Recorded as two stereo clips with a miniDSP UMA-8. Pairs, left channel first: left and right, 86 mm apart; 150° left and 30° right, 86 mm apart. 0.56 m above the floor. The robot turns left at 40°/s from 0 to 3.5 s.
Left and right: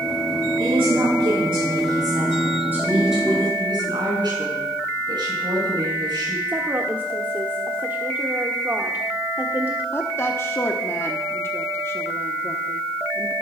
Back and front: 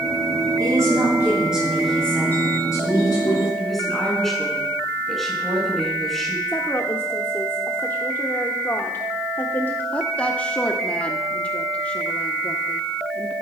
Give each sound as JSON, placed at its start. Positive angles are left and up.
{"t": 0.6, "sound": "a woman speaking", "azimuth_deg": -75, "distance_m": 9.0}
{"t": 3.6, "sound": "a woman speaking", "azimuth_deg": -120, "distance_m": 6.0}
{"t": 6.5, "sound": "a woman speaking", "azimuth_deg": -150, "distance_m": 1.2}
{"t": 9.9, "sound": "a woman speaking", "azimuth_deg": 90, "distance_m": 1.1}